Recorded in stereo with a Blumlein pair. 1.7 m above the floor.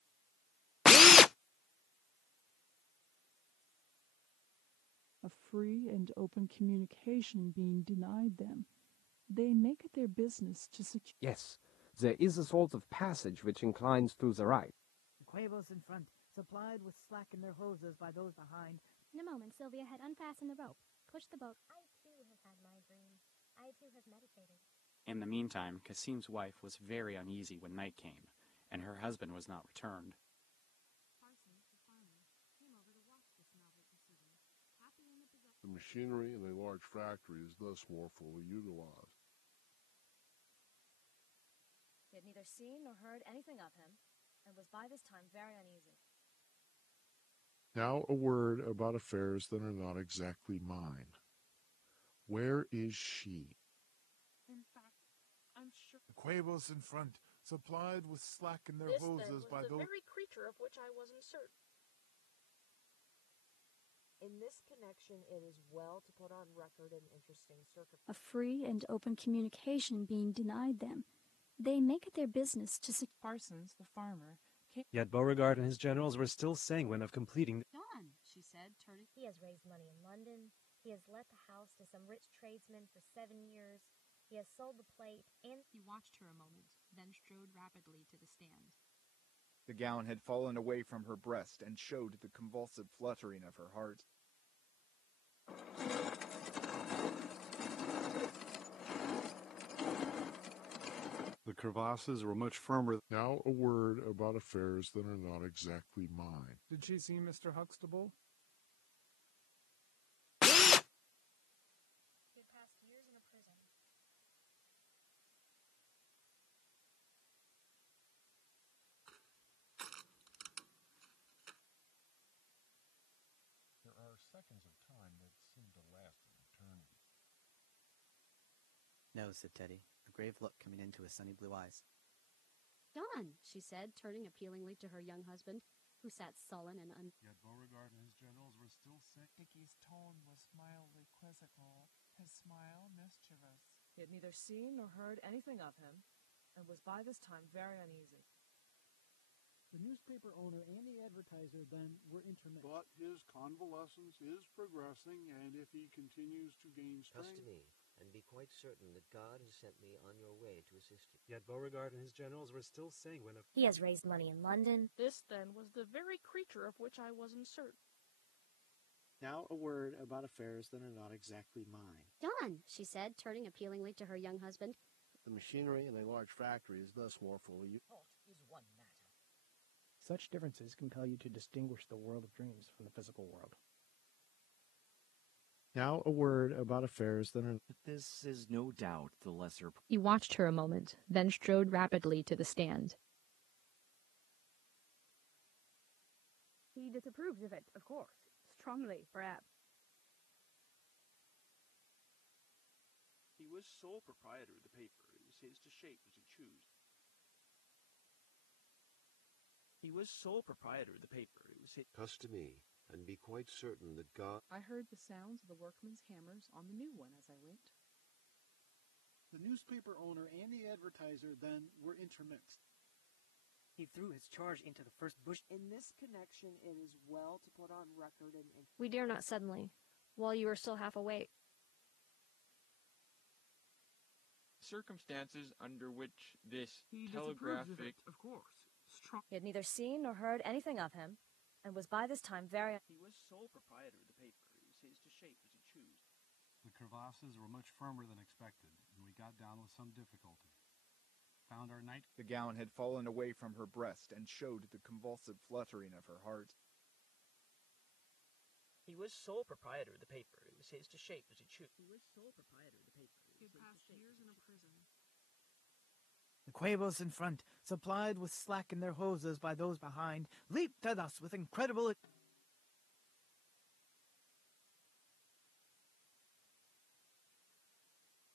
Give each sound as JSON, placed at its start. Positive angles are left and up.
{"t": 0.8, "sound": "a drill", "azimuth_deg": 20}
{"t": 5.2, "sound": "a woman speaking", "azimuth_deg": -40}
{"t": 11.2, "sound": "a man speaking", "azimuth_deg": 35}
{"t": 15.2, "sound": "a man speaking", "azimuth_deg": 60}
{"t": 19.1, "sound": "a woman speaking", "azimuth_deg": -25}
{"t": 21.7, "sound": "a woman speaking", "azimuth_deg": 10}
{"t": 25.1, "sound": "a man speaking", "azimuth_deg": 10}
{"t": 31.2, "sound": "a woman speaking", "azimuth_deg": 45}
{"t": 35.6, "sound": "a man speaking", "azimuth_deg": 50}
{"t": 42.1, "sound": "a woman speaking", "azimuth_deg": 25}
{"t": 47.8, "sound": "a man speaking", "azimuth_deg": -5}
{"t": 54.5, "sound": "a woman speaking", "azimuth_deg": 30}
{"t": 56.1, "sound": "a man speaking", "azimuth_deg": -55}
{"t": 58.9, "sound": "a woman speaking", "azimuth_deg": 50}
{"t": 64.2, "sound": "a woman speaking", "azimuth_deg": 40}
{"t": 68.1, "sound": "a woman speaking", "azimuth_deg": 10}
{"t": 73.2, "sound": "a woman speaking", "azimuth_deg": 5}
{"t": 74.9, "sound": "a man speaking", "azimuth_deg": 25}
{"t": 77.7, "sound": "a woman speaking", "azimuth_deg": -5}
{"t": 79.2, "sound": "a woman speaking", "azimuth_deg": -25}
{"t": 85.7, "sound": "a woman speaking", "azimuth_deg": -5}
{"t": 89.7, "sound": "a man speaking", "azimuth_deg": -25}
{"t": 95.5, "sound": "crushing", "azimuth_deg": 25}
{"t": 101.5, "sound": "a man speaking", "azimuth_deg": -10}
{"t": 103.1, "sound": "a man speaking", "azimuth_deg": 45}
{"t": 106.7, "sound": "a woman speaking", "azimuth_deg": -65}
{"t": 110.4, "sound": "a drill", "azimuth_deg": 20}
{"t": 112.3, "sound": "a woman speaking", "azimuth_deg": -65}
{"t": 119.1, "sound": "crushing", "azimuth_deg": -25}
{"t": 123.8, "sound": "a man speaking", "azimuth_deg": 45}
{"t": 129.1, "sound": "a man speaking", "azimuth_deg": -55}
{"t": 132.9, "sound": "a woman speaking", "azimuth_deg": -5}
{"t": 137.2, "sound": "a man speaking", "azimuth_deg": 35}
{"t": 139.4, "sound": "a woman speaking", "azimuth_deg": 50}
{"t": 144.0, "sound": "a woman speaking", "azimuth_deg": -60}
{"t": 149.7, "sound": "a man speaking", "azimuth_deg": 65}
{"t": 152.6, "sound": "a man speaking", "azimuth_deg": 50}
{"t": 157.1, "sound": "a man speaking", "azimuth_deg": -40}
{"t": 161.3, "sound": "a man speaking", "azimuth_deg": 5}
{"t": 163.6, "sound": "a woman speaking", "azimuth_deg": -70}
{"t": 165.0, "sound": "a woman speaking", "azimuth_deg": 50}
{"t": 169.2, "sound": "a man speaking", "azimuth_deg": 10}
{"t": 172.2, "sound": "a woman speaking", "azimuth_deg": -25}
{"t": 175.3, "sound": "a man speaking", "azimuth_deg": -65}
{"t": 177.9, "sound": "a man speaking", "azimuth_deg": -5}
{"t": 180.0, "sound": "a man speaking", "azimuth_deg": -45}
{"t": 185.8, "sound": "a man speaking", "azimuth_deg": 30}
{"t": 187.7, "sound": "a man speaking", "azimuth_deg": -35}
{"t": 189.9, "sound": "a woman speaking", "azimuth_deg": -35}
{"t": 196.8, "sound": "a woman speaking", "azimuth_deg": -25}
{"t": 203.4, "sound": "a man speaking", "azimuth_deg": 15}
{"t": 209.8, "sound": "a man speaking", "azimuth_deg": 65}
{"t": 211.9, "sound": "a man speaking", "azimuth_deg": -30}
{"t": 214.5, "sound": "a woman speaking", "azimuth_deg": -15}
{"t": 219.3, "sound": "a man speaking", "azimuth_deg": -65}
{"t": 223.8, "sound": "a man speaking", "azimuth_deg": 55}
{"t": 225.5, "sound": "a woman speaking", "azimuth_deg": 60}
{"t": 228.8, "sound": "a woman speaking", "azimuth_deg": 40}
{"t": 234.6, "sound": "a man speaking", "azimuth_deg": 5}
{"t": 236.9, "sound": "a woman speaking", "azimuth_deg": 30}
{"t": 239.3, "sound": "a woman speaking", "azimuth_deg": -30}
{"t": 242.9, "sound": "a man speaking", "azimuth_deg": 30}
{"t": 246.6, "sound": "a man speaking", "azimuth_deg": 20}
{"t": 252.2, "sound": "a man speaking", "azimuth_deg": -20}
{"t": 258.9, "sound": "a man speaking", "azimuth_deg": -10}
{"t": 261.8, "sound": "a man speaking", "azimuth_deg": 50}
{"t": 263.4, "sound": "a woman speaking", "azimuth_deg": 50}
{"t": 266.5, "sound": "a man speaking", "azimuth_deg": 5}
{"t": 272.0, "sound": "a snare drum", "azimuth_deg": 60}